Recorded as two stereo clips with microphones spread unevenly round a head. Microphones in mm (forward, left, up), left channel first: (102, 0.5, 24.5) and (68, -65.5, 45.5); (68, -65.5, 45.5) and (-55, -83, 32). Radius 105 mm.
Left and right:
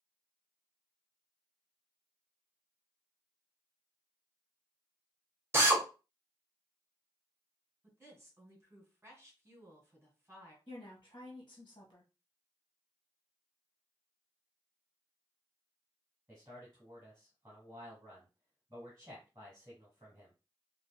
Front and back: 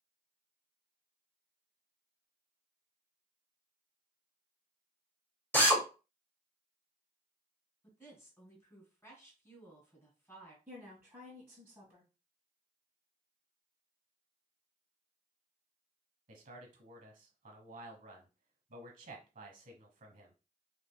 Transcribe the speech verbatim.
But this only prove fresh fuel for the fire. Here now, try and eat some supper. They started toward us on a wild run, but were checked by a signal from him.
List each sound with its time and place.
5.5 s a drill: 65° right, 1.7 m
7.8 s a woman speaking: 60° right, 2.5 m
10.7 s a woman speaking: 110° left, 1.5 m
16.3 s a man speaking: 165° left, 1.2 m